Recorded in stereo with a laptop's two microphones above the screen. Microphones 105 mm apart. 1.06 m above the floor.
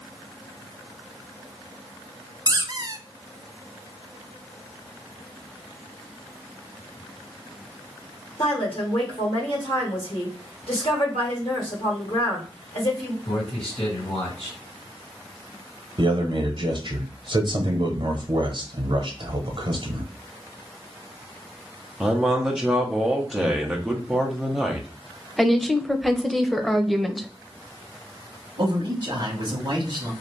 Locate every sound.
2.5 s a squeak: 40° right (ahead or behind), 0.5 m
8.4 s a woman speaking: 65° left (ahead or behind), 1.3 m
13.2 s a man speaking: 50° left (ahead or behind), 2 m
16.0 s a man speaking: 50° right (ahead or behind), 0.9 m
22.0 s a man speaking: 5° right (ahead or behind), 0.6 m
25.4 s a woman speaking: centre (ahead or behind), 0.6 m
28.6 s a man speaking: 40° right (ahead or behind), 0.9 m